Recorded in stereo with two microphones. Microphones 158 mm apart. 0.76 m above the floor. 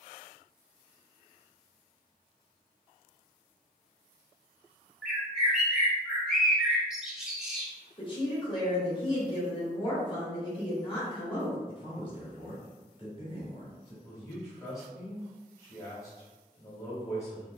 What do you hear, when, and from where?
5.0 s a bird: 5° right (ahead or behind), 0.8 m
8.0 s a woman speaking: 30° left (ahead or behind), 1.3 m
11.7 s a man speaking: 35° left (ahead or behind), 1.3 m
14.0 s a man speaking: 20° left (ahead or behind), 1.3 m